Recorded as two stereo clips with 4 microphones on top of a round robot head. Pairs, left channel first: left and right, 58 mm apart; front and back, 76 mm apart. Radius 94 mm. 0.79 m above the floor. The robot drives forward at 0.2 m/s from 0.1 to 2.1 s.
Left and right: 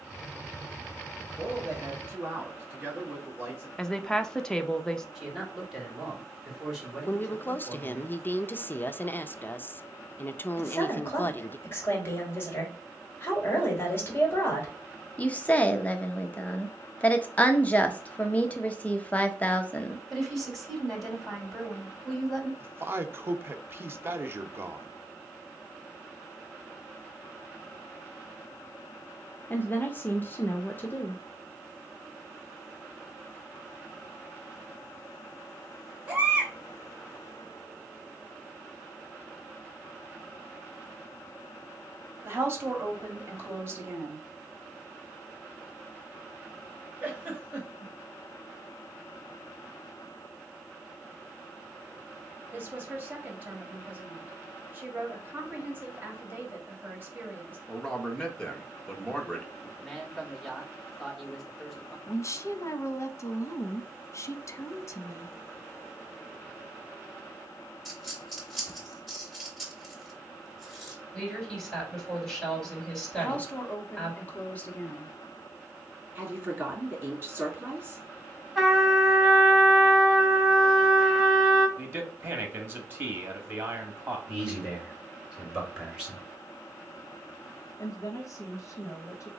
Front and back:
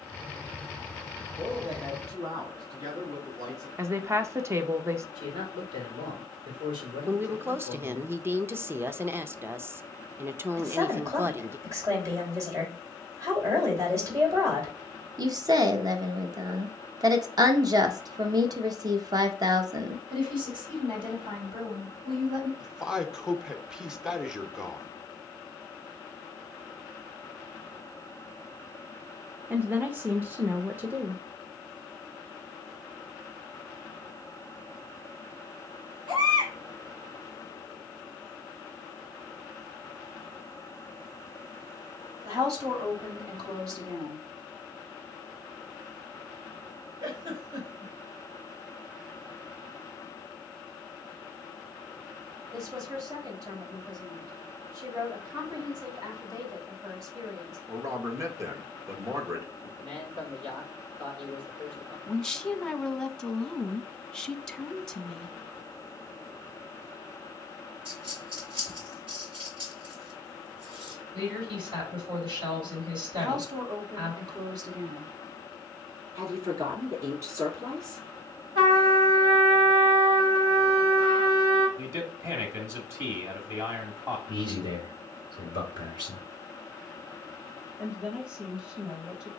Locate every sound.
1.4 s a man speaking: 145° right, 2 m
3.8 s a woman speaking: 160° left, 0.5 m
5.2 s a man speaking: 170° right, 2.5 m
7.1 s a woman speaking: 130° left, 0.5 m
10.6 s a woman speaking: 140° left, 2 m
15.2 s a woman speaking: 155° left, 0.7 m
20.1 s a woman speaking: 175° left, 3 m
22.6 s a man speaking: 100° right, 0.8 m
29.5 s a woman speaking: 125° left, 0.6 m
36.1 s a baby crying: 155° right, 2.5 m
42.2 s a woman speaking: 140° right, 1.7 m
47.0 s a giggle: 150° right, 2 m
52.5 s a woman speaking: 145° right, 2 m
57.7 s a man speaking: 160° left, 1.4 m
59.8 s a man speaking: straight behind, 3 m
62.1 s a woman speaking: 85° left, 0.8 m
67.8 s a dropped coin: straight behind, 3 m
71.1 s a woman speaking: 170° left, 3 m
73.1 s a woman speaking: 150° left, 1.3 m
76.2 s a woman speaking: 140° right, 2.5 m
78.5 s a trumpet: straight behind, 1.2 m
81.8 s a man speaking: 135° right, 1.7 m
84.3 s a man speaking: 165° right, 2.5 m
87.8 s a woman speaking: 105° left, 2 m